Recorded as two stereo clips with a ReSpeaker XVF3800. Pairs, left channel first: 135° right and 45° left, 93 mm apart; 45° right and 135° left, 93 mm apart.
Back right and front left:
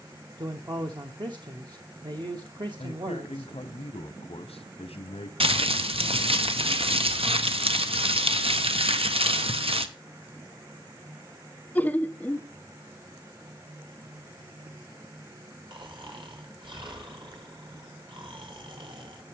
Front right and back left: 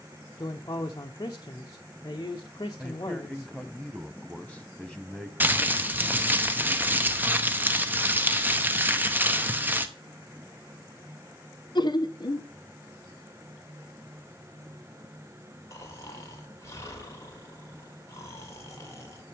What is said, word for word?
to impose on Christians. They used Christian and words. Incognito, of course, as you may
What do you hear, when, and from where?
0.4 s a man speaking: 5° left, 0.8 m
2.8 s a man speaking: 140° right, 0.8 m
5.4 s crumpling: 65° left, 0.9 m
11.8 s laughter: 65° right, 0.7 m
15.7 s snoring: 10° left, 2.5 m